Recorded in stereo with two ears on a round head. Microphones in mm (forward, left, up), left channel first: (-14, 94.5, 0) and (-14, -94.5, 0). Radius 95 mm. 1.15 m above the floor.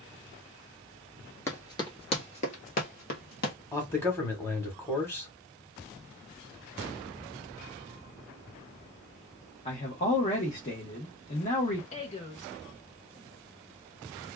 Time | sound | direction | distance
1.5 | running footsteps | 15° left (ahead or behind) | 1.1 m
3.7 | a man speaking | 10° left (ahead or behind) | 1.0 m
9.7 | a man speaking | 35° left (ahead or behind) | 1.1 m
11.9 | a woman speaking | 35° left (ahead or behind) | 1.1 m